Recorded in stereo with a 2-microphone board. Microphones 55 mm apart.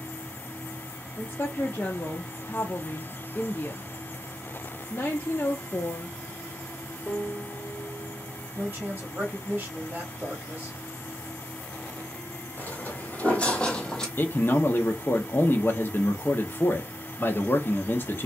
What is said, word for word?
Inspector General, Cavalry, India. nineteen oh four. No chance of recognition in that darkness. It can normally record only what has been recorded for it by the working of institutions.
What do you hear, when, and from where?
1.2 s a woman speaking: 40° left (ahead or behind), 0.7 m
7.1 s a piano: 30° left (ahead or behind), 1.8 m
8.6 s a woman speaking: 25° right (ahead or behind), 1.1 m
12.6 s footsteps: 35° left (ahead or behind), 1.9 m; by 14.1 s 15° left (ahead or behind), 1.3 m
14.2 s a man speaking: 40° left (ahead or behind), 0.8 m